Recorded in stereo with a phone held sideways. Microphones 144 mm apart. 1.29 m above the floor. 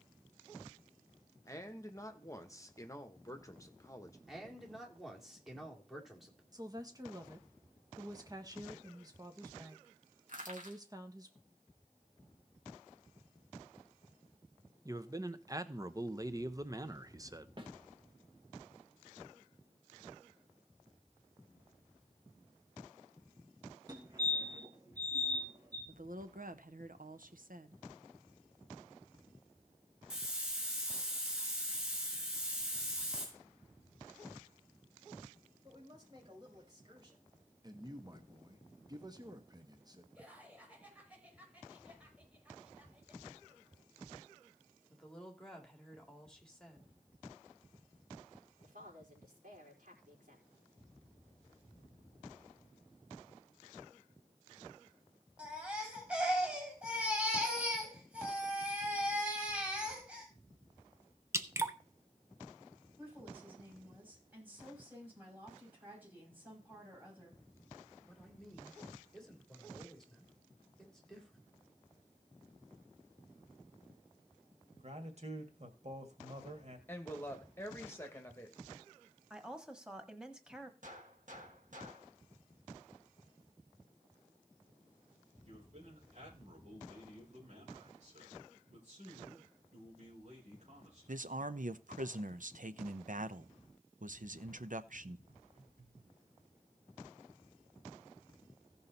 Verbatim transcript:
And not once in all Bertram's apology. And not once in all Bertram's apology. Sylvester Lovett, who was cashier in his father's bank, always found his... You have been an admirable lady of the manor, he said. But the little grub had heard all she said. But we must make a little excursion. And you, my boy, give us your opinion, said The little grub had heard all she said. The fathers in despair attacked the example. Whiffles his name was, and so sings my lofty tragedy in some part or other. What I mean isn't what I always meant. It's different. Gratitude of both mother and... And will love every second of it. I also saw immense character. You have been an admirable lady of the manor, he said. But soon you will be Lady Coniston. This army of prisoners taken in battle was his introduction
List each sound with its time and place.
1.5 s a man speaking: 20° left (ahead or behind), 1.2 m
4.3 s a man speaking: centre (ahead or behind), 2.5 m
6.5 s a woman speaking: 25° right (ahead or behind), 1.4 m
10.3 s crushing: 65° right (ahead or behind), 2.5 m
14.8 s a man speaking: 25° right (ahead or behind), 0.7 m
17.6 s a snare drum: 35° right (ahead or behind), 1.3 m
23.9 s a fire alarm: 30° right (ahead or behind), 3 m
25.9 s a woman speaking: 75° right (ahead or behind), 0.9 m
30.1 s a hiss: 5° right (ahead or behind), 4.5 m
35.6 s a woman speaking: 30° right (ahead or behind), 6 m
37.6 s a man speaking: 30° right (ahead or behind), 1.0 m
40.1 s laughter: 10° right (ahead or behind), 6 m
44.9 s a woman speaking: 5° left (ahead or behind), 3 m
48.6 s a woman speaking: 85° right, 4 m
55.4 s a baby crying: 10° right (ahead or behind), 3.5 m
61.3 s dripping: 20° right (ahead or behind), 0.7 m
63.0 s a woman speaking: 15° right (ahead or behind), 8.5 m
68.1 s a man speaking: 5° left (ahead or behind), 3.5 m
74.7 s a man speaking: 50° right (ahead or behind), 1.8 m
76.9 s a woman speaking: 15° left (ahead or behind), 1.9 m
79.3 s a woman speaking: 5° right (ahead or behind), 1.4 m
80.8 s a gunshot: 60° right (ahead or behind), 1.5 m
85.4 s a man speaking: 55° right (ahead or behind), 4.5 m
91.1 s a man speaking: 65° right (ahead or behind), 0.7 m
95.3 s footsteps: 70° right (ahead or behind), 3.5 m